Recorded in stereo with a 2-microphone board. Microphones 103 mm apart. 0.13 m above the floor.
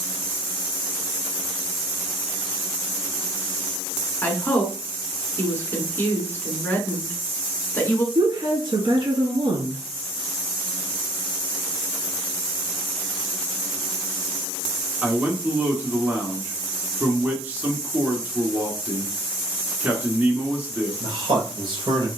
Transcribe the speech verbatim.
I hope, he was confused and reddened, that you will... Two heads are better than one. I went below to the lounge, from which some chords were wafting. Captain Nemo was there. The hut was furnished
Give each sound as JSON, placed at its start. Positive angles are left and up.
{"t": 4.2, "sound": "a woman speaking", "side_deg": 20, "distance_m": 1.1}
{"t": 8.2, "sound": "a woman speaking", "side_deg": -50, "distance_m": 2.0}
{"t": 15.0, "sound": "a man speaking", "side_deg": -15, "distance_m": 1.2}
{"t": 21.0, "sound": "a man speaking", "side_deg": -50, "distance_m": 2.0}